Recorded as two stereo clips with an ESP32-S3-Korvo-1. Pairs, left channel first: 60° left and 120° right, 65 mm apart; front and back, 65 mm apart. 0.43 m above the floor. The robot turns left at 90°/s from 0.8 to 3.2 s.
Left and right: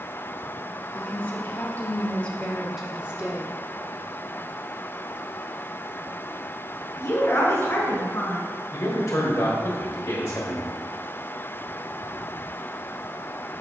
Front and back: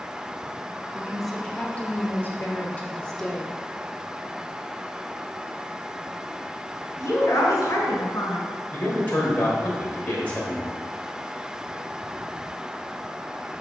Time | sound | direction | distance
0.9 | a woman speaking | 125° left | 0.9 m
7.0 | a woman speaking | 25° left | 1.9 m
8.7 | a man speaking | 60° left | 1.2 m